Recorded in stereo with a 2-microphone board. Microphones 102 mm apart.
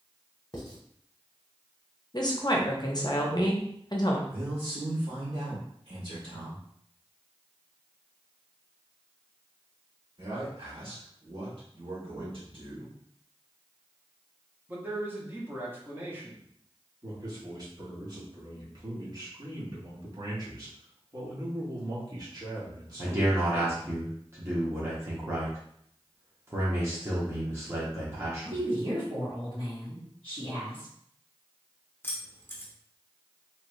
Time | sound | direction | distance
0.5 | writing | 40° left (ahead or behind) | 0.8 m
2.1 | a woman speaking | 45° left (ahead or behind) | 0.6 m
4.3 | a man speaking | 65° right (ahead or behind) | 1.6 m
10.2 | a man speaking | 60° right (ahead or behind) | 1.7 m
14.7 | a man speaking | 20° right (ahead or behind) | 1.0 m
17.0 | a man speaking | 40° right (ahead or behind) | 1.5 m
23.0 | a man speaking | 30° right (ahead or behind) | 1.0 m
28.4 | a woman speaking | 55° right (ahead or behind) | 2 m
32.0 | keys jangling | 20° left (ahead or behind) | 0.9 m